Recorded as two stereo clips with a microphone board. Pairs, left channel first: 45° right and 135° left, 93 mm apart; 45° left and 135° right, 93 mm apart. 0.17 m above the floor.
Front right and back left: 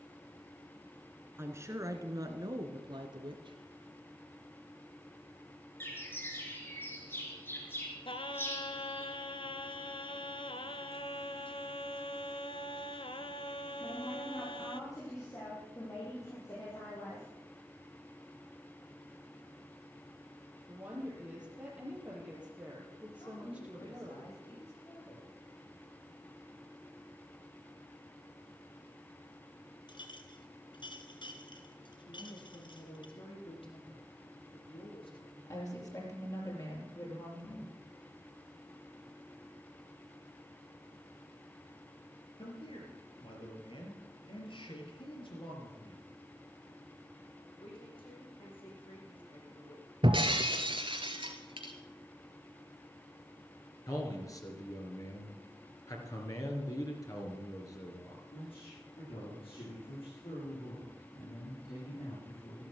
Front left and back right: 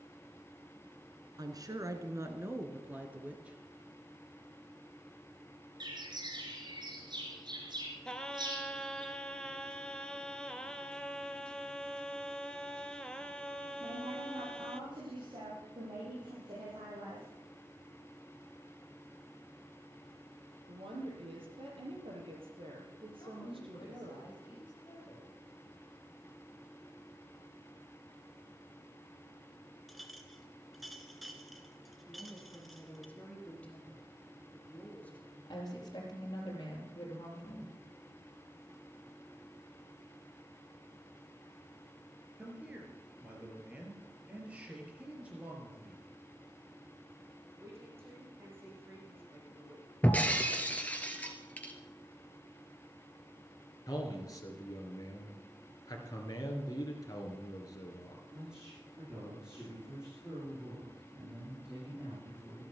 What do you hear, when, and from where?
1.4 s a woman speaking: 165° right, 1.9 m; by 3.6 s 150° left, 2.5 m
5.8 s a bird: 110° right, 3.5 m
8.1 s singing: 35° right, 0.7 m
13.8 s a woman speaking: 100° right, 5.5 m
20.7 s a woman speaking: 150° right, 5 m
23.2 s a woman speaking: 5° left, 5 m
29.9 s a clink: 45° right, 1.5 m
32.1 s a woman speaking: 30° right, 4.5 m
35.5 s a woman speaking: straight ahead, 4.5 m
42.4 s a man speaking: 60° right, 4 m
47.6 s a woman speaking: 70° right, 8 m
50.0 s breaking glass: 120° left, 1.7 m
53.9 s a man speaking: straight ahead, 3 m
58.3 s a man speaking: 55° right, 8.5 m